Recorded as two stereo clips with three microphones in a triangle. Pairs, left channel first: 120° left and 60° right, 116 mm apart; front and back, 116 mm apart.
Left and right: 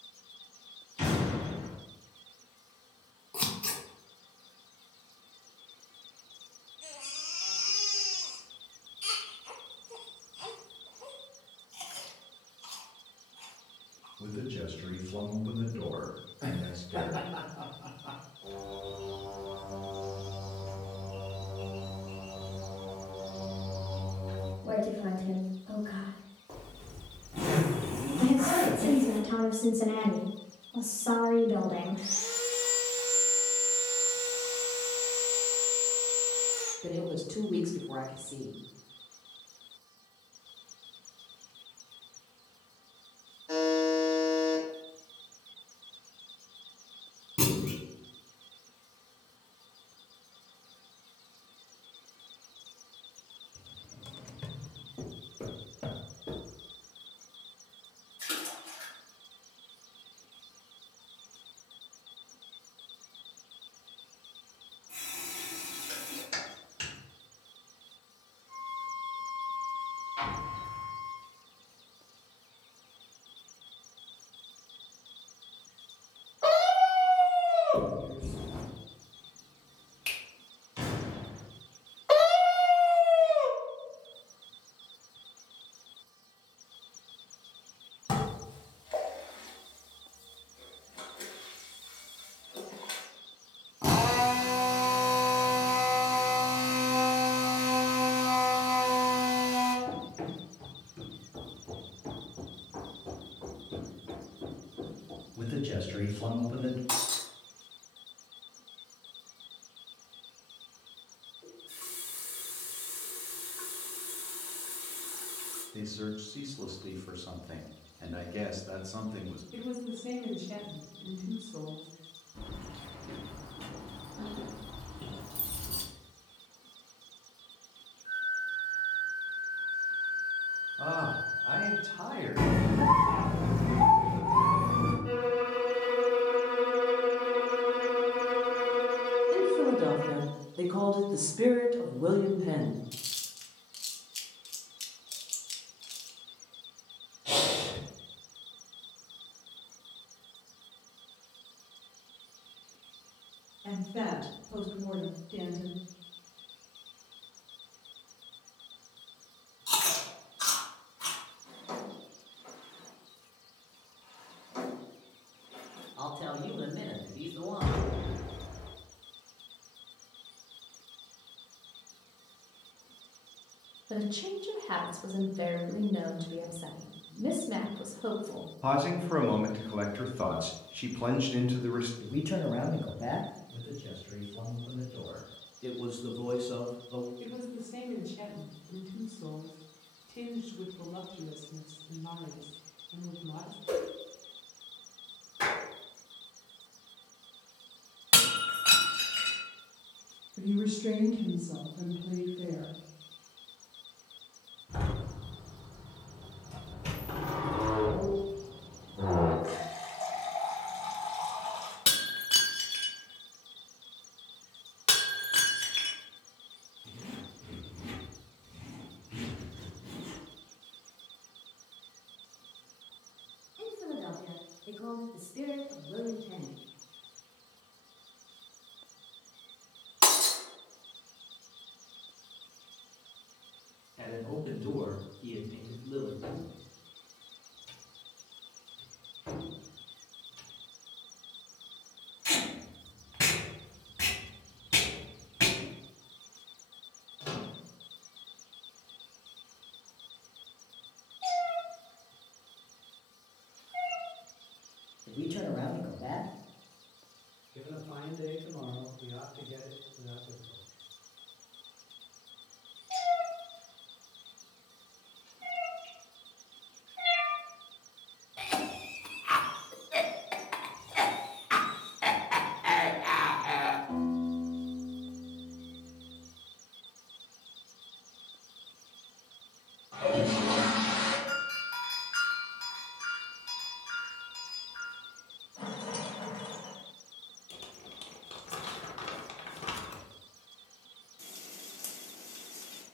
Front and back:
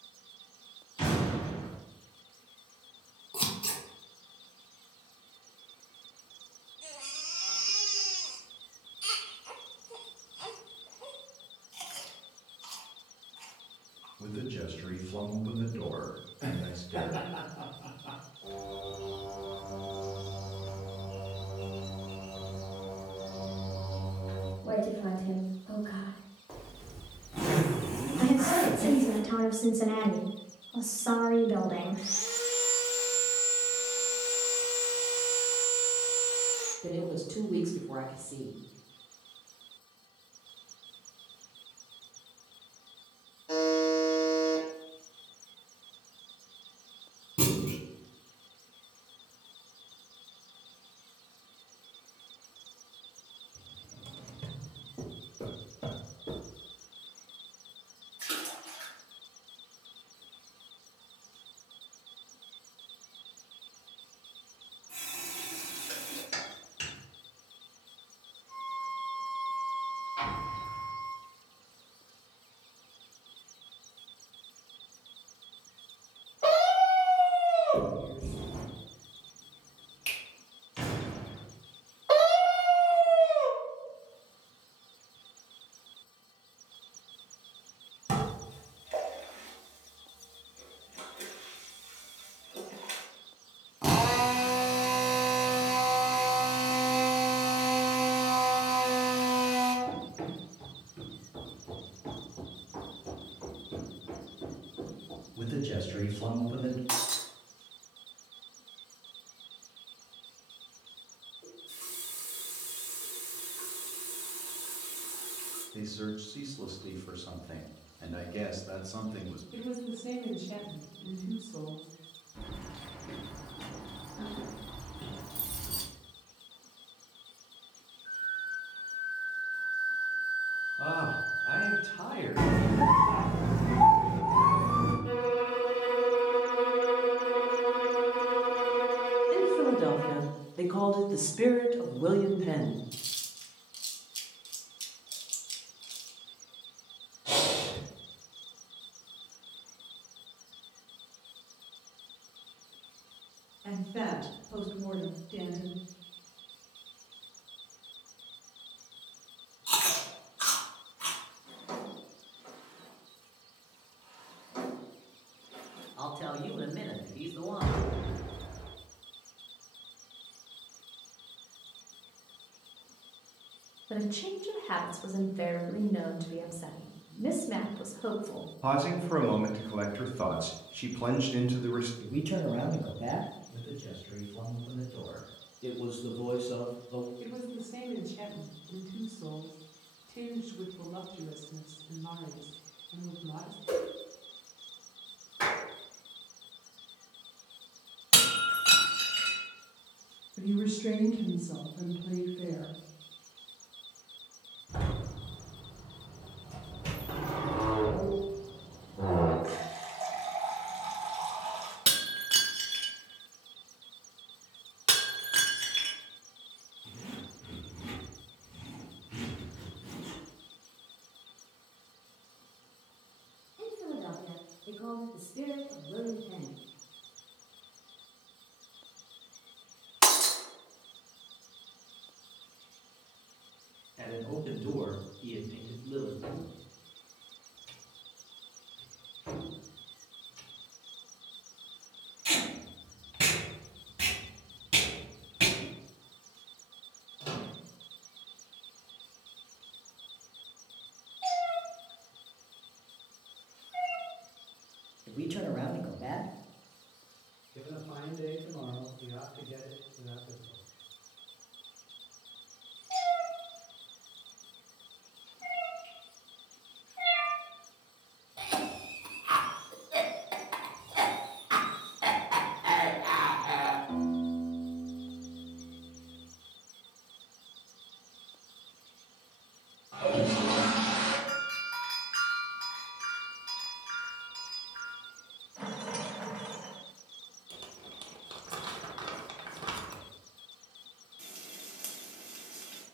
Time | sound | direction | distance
1.0 | an explosion | 50° right | 1.4 m
3.3 | scissors | 45° left | 0.6 m
6.8 | a baby crying | 55° right | 1.3 m
11.7 | chewing | 90° left | 0.8 m
14.2 | a man speaking | 105° right | 1.1 m
16.4 | laughter | 5° right | 1.4 m
18.4 | a bird | 75° right | 1.9 m
24.6 | a woman speaking | 55° right | 1.8 m
26.5 | a zipper | 90° right | 1.0 m
28.2 | a woman speaking | 85° left | 1.0 m
32.0 | sawing | 25° right | 1.5 m
36.8 | a woman speaking | 160° right | 0.6 m
43.5 | a buzzer | straight ahead | 1.3 m
47.4 | a clunk | 145° right | 1.0 m
53.5 | a cupboard door | 150° right | 0.6 m
55.0 | footsteps | 50° left | 1.6 m
58.2 | a splash | 105° right | 2.0 m
64.9 | a running tap | 75° right | 1.8 m
66.3 | a clap | 25° right | 1.4 m
68.5 | a violin | 65° right | 1.9 m
70.2 | an explosion | 40° right | 0.9 m
76.4 | a scream | 10° right | 0.9 m
77.7 | a finger snap | 25° left | 1.2 m
80.8 | an explosion | 85° right | 0.9 m
82.1 | a scream | 150° right | 0.9 m
88.1 | dishes clattering | 170° left | 0.7 m
93.8 | a drill | 95° right | 0.8 m
99.8 | running footsteps | 125° left | 1.1 m
105.4 | a man speaking | 135° right | 1.0 m
106.9 | breaking glass | 105° right | 0.7 m
111.4 | a running tap | 15° left | 1.2 m
115.7 | a man speaking | 125° right | 0.6 m
119.5 | a woman speaking | 40° right | 1.3 m
122.3 | keys jangling | 90° right | 0.7 m
128.1 | a flute | 50° right | 1.9 m
130.8 | a man speaking | straight ahead | 0.6 m
132.4 | a scream | 110° right | 1.9 m
135.0 | a violin | 55° left | 1.0 m
139.3 | a woman speaking | 75° right | 0.6 m
142.9 | chewing | 35° left | 0.6 m
147.2 | breathing | 60° right | 1.4 m
153.6 | a woman speaking | 100° right | 1.3 m
159.7 | chewing | 70° left | 0.8 m
161.4 | a drawer | 45° right | 1.3 m
166.0 | a man speaking | 85° right | 0.8 m
167.6 | an explosion | 50° right | 1.6 m
173.9 | a woman speaking | 55° right | 0.6 m
178.6 | a man speaking | 125° right | 0.5 m
182.0 | a man speaking | 170° right | 0.7 m
183.5 | a man speaking | 80° right | 1.8 m
185.6 | a man speaking | 30° left | 0.5 m
187.2 | a woman speaking | 115° left | 0.7 m
193.7 | a whoosh | 30° right | 1.5 m
195.4 | a clap | 80° right | 2.0 m
198.1 | breaking glass | 15° left | 1.6 m
200.4 | a woman speaking | 65° right | 0.5 m
204.7 | a door slam | 45° right | 1.8 m
209.4 | a running tap | 145° left | 0.6 m
211.9 | breaking glass | 150° left | 0.6 m
216.8 | a zipper | 90° right | 1.4 m
223.6 | a woman speaking | 45° left | 1.3 m
230.0 | breaking glass | 85° right | 0.9 m
234.0 | a man speaking | 145° left | 0.9 m
236.2 | a cupboard door | 110° right | 1.4 m
242.2 | tape being pulled | straight behind | 0.8 m
247.2 | a microwave | 45° left | 1.3 m
251.2 | a cat meowing | 80° right | 1.5 m
255.1 | a man speaking | 95° left | 0.7 m
257.5 | a man speaking | 70° right | 1.8 m
262.9 | a cat meowing | 55° right | 1.7 m
268.4 | a cough | 155° right | 0.5 m
273.9 | a guitar | 75° right | 2.0 m
279.9 | a toilet flushing | 35° right | 0.9 m
281.3 | a doorbell | 155° left | 0.9 m
285.6 | a rattle | 100° left | 0.6 m
287.5 | crumpling | 130° left | 0.5 m
291.2 | frying | 115° left | 0.8 m